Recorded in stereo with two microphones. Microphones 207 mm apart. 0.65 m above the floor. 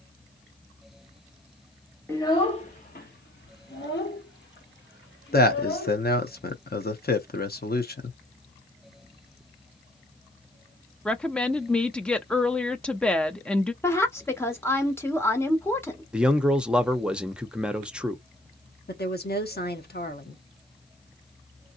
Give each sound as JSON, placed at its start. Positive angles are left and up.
{"t": 2.1, "sound": "a child speaking", "side_deg": 10, "distance_m": 0.7}
{"t": 5.3, "sound": "a man speaking", "side_deg": 50, "distance_m": 0.7}
{"t": 11.1, "sound": "a woman speaking", "side_deg": 5, "distance_m": 0.5}
{"t": 13.8, "sound": "a woman speaking", "side_deg": 10, "distance_m": 1.0}
{"t": 16.1, "sound": "a man speaking", "side_deg": -5, "distance_m": 0.6}
{"t": 18.9, "sound": "a woman speaking", "side_deg": 50, "distance_m": 0.9}